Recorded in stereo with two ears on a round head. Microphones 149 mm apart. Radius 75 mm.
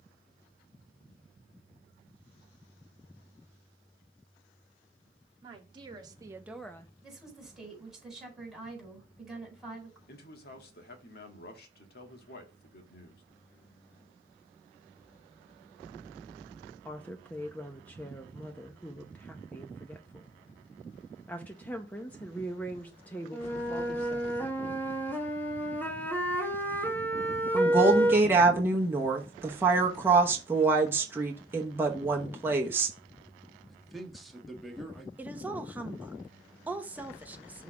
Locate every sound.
5.4 s a woman speaking: 30° right (ahead or behind), 2 m; by 6.9 s 20° left (ahead or behind), 0.8 m
7.0 s a woman speaking: centre (ahead or behind), 4 m
10.1 s a man speaking: 65° left (ahead or behind), 1.5 m
16.9 s a woman speaking: 10° left (ahead or behind), 0.6 m
23.3 s a flute: 10° left (ahead or behind), 1.1 m
27.5 s a woman speaking: 15° right (ahead or behind), 0.9 m
33.7 s a man speaking: centre (ahead or behind), 1.3 m
35.2 s a woman speaking: 10° right (ahead or behind), 0.7 m